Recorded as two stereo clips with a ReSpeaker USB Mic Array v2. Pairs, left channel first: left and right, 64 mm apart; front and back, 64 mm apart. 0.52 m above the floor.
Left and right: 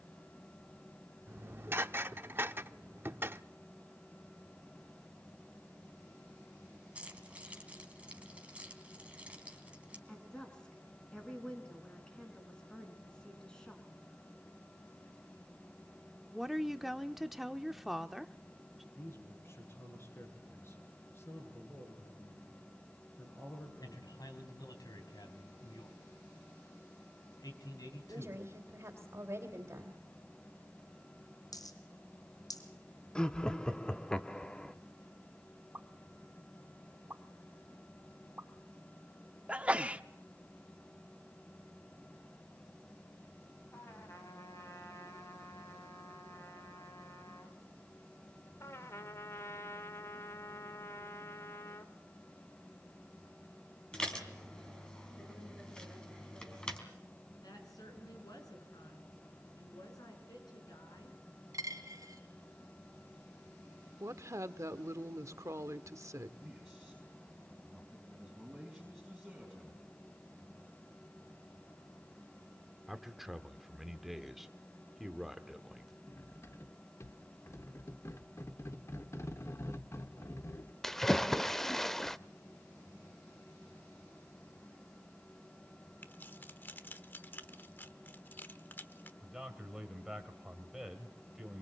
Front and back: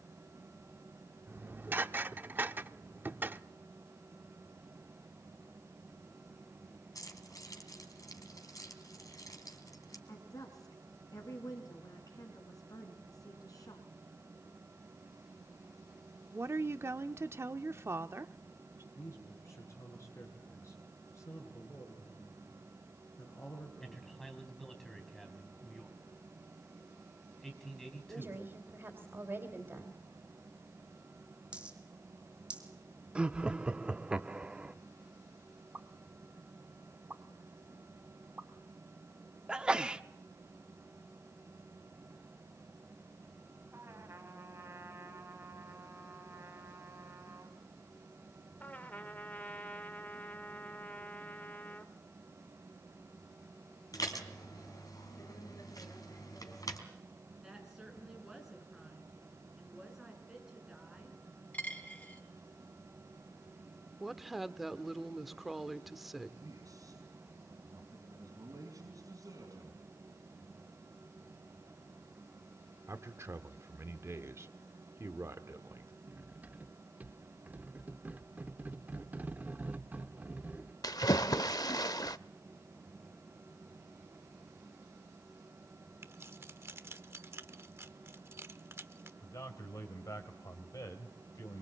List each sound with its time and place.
1.3 s dishes clattering: 135° right, 0.5 m
7.0 s keys jangling: 20° right, 2.5 m
10.1 s a woman speaking: 15° left, 4.5 m
16.3 s a woman speaking: 175° right, 0.9 m
18.9 s a man speaking: 40° left, 6 m
23.8 s a man speaking: 85° left, 3 m
28.1 s a woman speaking: 135° right, 2.5 m
31.5 s a dropped coin: 105° left, 3 m
33.1 s laughter: 140° left, 0.7 m
35.7 s a pop: 135° right, 1.5 m
39.5 s a sneeze: 130° right, 0.9 m
43.7 s a trumpet: 130° left, 3.5 m
48.6 s a trumpet: 60° left, 1.3 m
53.9 s dishes clattering: 15° left, 3.5 m
57.4 s a woman speaking: 95° left, 6.5 m
61.5 s a dropped coin: 65° right, 2.5 m
64.0 s a woman speaking: 95° right, 1.2 m
66.4 s a man speaking: 175° left, 4 m
72.9 s a man speaking: 175° right, 1.3 m
76.1 s cutlery clinking: 120° left, 0.7 m
80.8 s a splash: 5° left, 0.5 m
86.0 s keys jangling: 140° left, 0.9 m
89.2 s a man speaking: 10° right, 3 m